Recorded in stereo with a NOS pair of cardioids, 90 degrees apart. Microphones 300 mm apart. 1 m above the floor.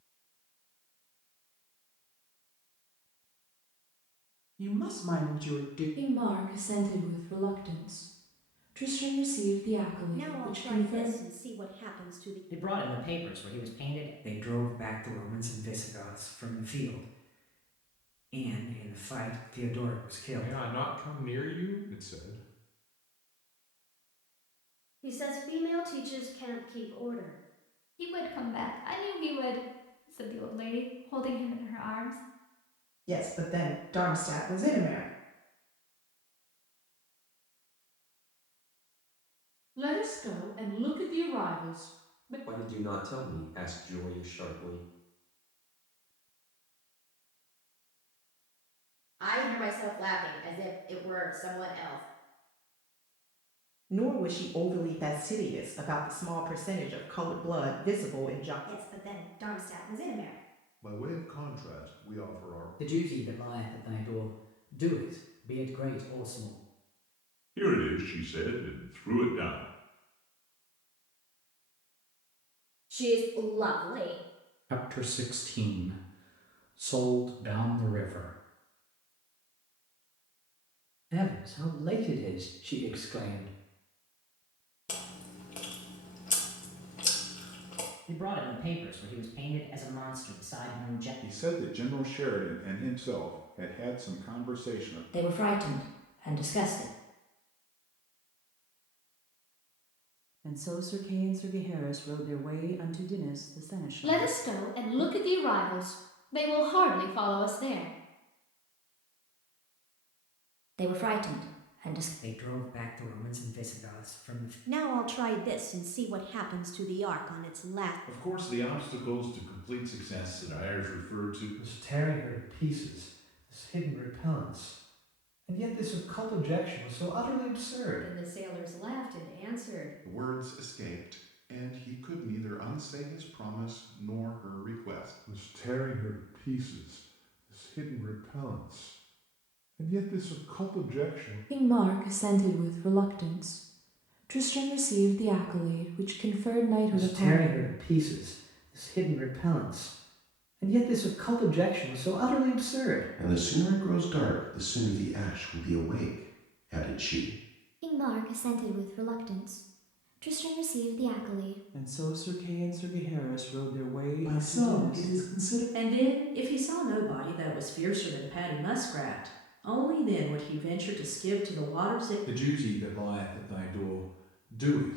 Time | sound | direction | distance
4.6 | a woman speaking | 5° right | 1.0 m
6.0 | a woman speaking | 40° right | 1.3 m
10.1 | a woman speaking | 25° right | 0.7 m
12.5 | a man speaking | 35° left | 0.6 m
14.2 | a man speaking | 5° left | 0.9 m
20.4 | a man speaking | 30° left | 0.6 m
25.0 | a woman speaking | 10° left | 1.0 m
28.0 | a woman speaking | 60° left | 0.8 m
33.1 | a woman speaking | 15° right | 1.8 m
39.8 | a woman speaking | 15° right | 1.5 m
42.5 | a man speaking | 10° left | 1.3 m
49.2 | a woman speaking | 60° right | 0.9 m
53.9 | a woman speaking | 5° right | 0.5 m
58.7 | a woman speaking | 50° right | 1.3 m
60.8 | a man speaking | 10° left | 0.9 m
62.8 | a man speaking | 65° left | 0.7 m
67.6 | a man speaking | straight ahead | 1.1 m
72.9 | a woman speaking | 25° right | 0.7 m
74.7 | a man speaking | 35° right | 0.7 m
81.1 | a man speaking | straight ahead | 1.3 m
84.9 | chewing | 25° left | 0.6 m
88.1 | a man speaking | 10° right | 1.7 m
91.2 | a man speaking | 15° right | 0.5 m
95.1 | a woman speaking | 25° left | 1.1 m
100.4 | a woman speaking | 10° right | 0.6 m
104.0 | a woman speaking | 20° left | 0.7 m
110.8 | a woman speaking | 35° right | 0.6 m
112.2 | a man speaking | 60° left | 0.7 m
114.7 | a woman speaking | 70° right | 0.5 m
118.1 | a man speaking | 25° left | 1.0 m
121.6 | a man speaking | 25° right | 1.8 m
128.0 | a woman speaking | 15° right | 1.0 m
130.1 | a man speaking | 40° right | 0.8 m
135.3 | a man speaking | 10° right | 0.5 m
141.5 | a woman speaking | 10° right | 0.5 m
146.9 | a man speaking | 15° right | 1.5 m
153.2 | a man speaking | straight ahead | 1.8 m
157.8 | a woman speaking | 55° right | 0.6 m
161.7 | a woman speaking | 10° left | 0.7 m
164.2 | a woman speaking | 15° left | 1.8 m
165.7 | a woman speaking | 45° right | 0.9 m
172.3 | a man speaking | 15° left | 0.9 m